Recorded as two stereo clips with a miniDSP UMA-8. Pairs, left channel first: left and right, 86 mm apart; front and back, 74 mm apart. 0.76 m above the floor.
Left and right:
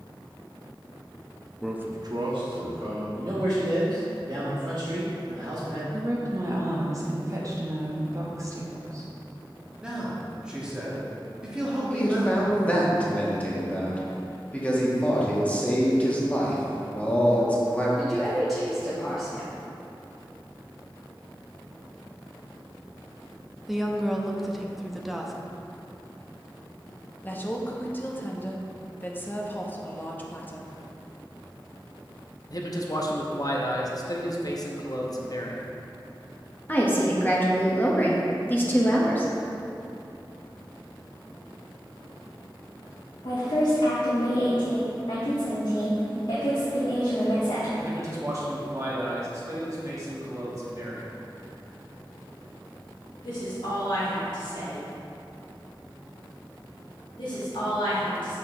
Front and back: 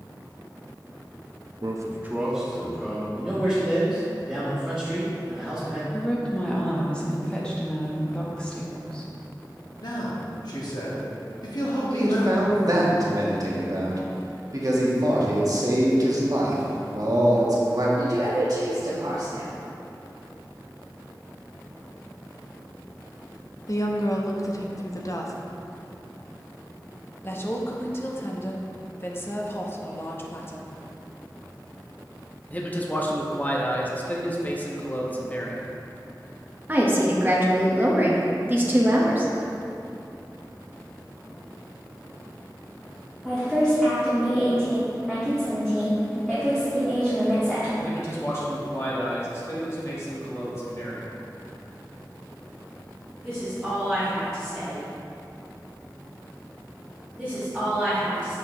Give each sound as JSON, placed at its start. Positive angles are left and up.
{"t": 1.6, "sound": "a man speaking", "azimuth_deg": 180, "distance_m": 0.7}
{"t": 3.2, "sound": "a man speaking", "azimuth_deg": -85, "distance_m": 1.7}
{"t": 5.9, "sound": "a woman speaking", "azimuth_deg": -70, "distance_m": 0.8}
{"t": 9.8, "sound": "a man speaking", "azimuth_deg": -10, "distance_m": 1.4}
{"t": 11.9, "sound": "a man speaking", "azimuth_deg": 160, "distance_m": 1.1}
{"t": 18.0, "sound": "a woman speaking", "azimuth_deg": 180, "distance_m": 0.9}
{"t": 23.7, "sound": "a woman speaking", "azimuth_deg": 0, "distance_m": 0.6}
{"t": 27.2, "sound": "a woman speaking", "azimuth_deg": 35, "distance_m": 0.6}
{"t": 32.5, "sound": "a man speaking", "azimuth_deg": 65, "distance_m": 0.6}
{"t": 36.7, "sound": "a woman speaking", "azimuth_deg": 140, "distance_m": 0.8}
{"t": 43.2, "sound": "a woman speaking", "azimuth_deg": 80, "distance_m": 1.3}
{"t": 47.8, "sound": "a man speaking", "azimuth_deg": -45, "distance_m": 1.3}
{"t": 53.2, "sound": "a woman speaking", "azimuth_deg": 85, "distance_m": 1.9}
{"t": 57.2, "sound": "a woman speaking", "azimuth_deg": 90, "distance_m": 1.9}